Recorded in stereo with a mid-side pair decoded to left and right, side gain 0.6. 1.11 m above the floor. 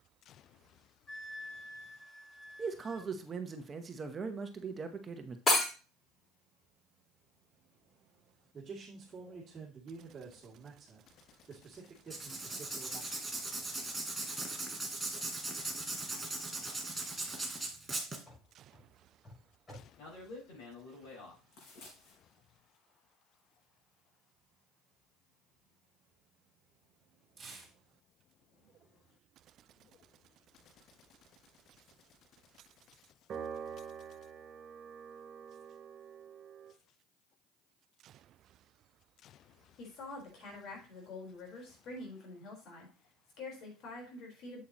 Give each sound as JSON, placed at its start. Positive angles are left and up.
{"t": 1.1, "sound": "a flute", "azimuth_deg": 25, "distance_m": 1.6}
{"t": 2.6, "sound": "a man speaking", "azimuth_deg": -30, "distance_m": 0.9}
{"t": 5.5, "sound": "breaking glass", "azimuth_deg": 30, "distance_m": 6.5}
{"t": 8.5, "sound": "a man speaking", "azimuth_deg": -25, "distance_m": 2.5}
{"t": 12.1, "sound": "writing", "azimuth_deg": -5, "distance_m": 2.5}
{"t": 18.3, "sound": "running footsteps", "azimuth_deg": 25, "distance_m": 6.5}
{"t": 20.0, "sound": "a man speaking", "azimuth_deg": 70, "distance_m": 5.0}
{"t": 21.5, "sound": "footsteps", "azimuth_deg": 60, "distance_m": 5.5}
{"t": 27.4, "sound": "tearing paper", "azimuth_deg": -20, "distance_m": 4.0}
{"t": 33.3, "sound": "a piano", "azimuth_deg": -45, "distance_m": 3.0}
{"t": 39.8, "sound": "a woman speaking", "azimuth_deg": 60, "distance_m": 4.0}